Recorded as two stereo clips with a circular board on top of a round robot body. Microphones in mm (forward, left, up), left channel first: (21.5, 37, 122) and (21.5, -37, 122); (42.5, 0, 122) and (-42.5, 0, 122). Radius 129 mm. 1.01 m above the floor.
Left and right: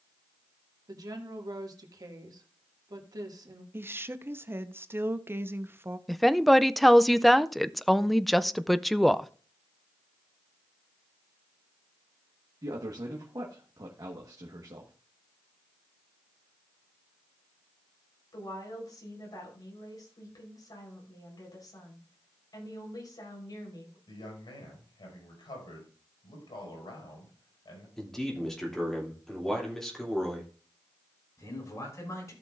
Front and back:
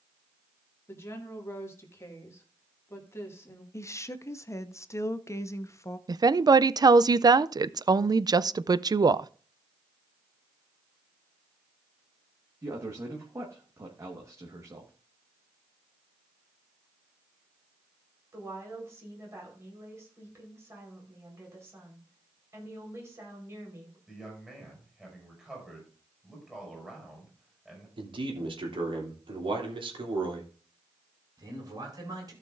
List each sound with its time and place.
0.9 s a woman speaking: 60° right, 2 m
3.7 s a woman speaking: 40° right, 1.0 m
6.1 s a woman speaking: straight behind, 0.5 m
12.6 s a man speaking: 125° right, 1.5 m
18.3 s a woman speaking: 120° left, 4.5 m
24.1 s a man speaking: 100° left, 6.5 m
28.0 s a man speaking: 175° left, 3 m
31.4 s a man speaking: 140° left, 6.5 m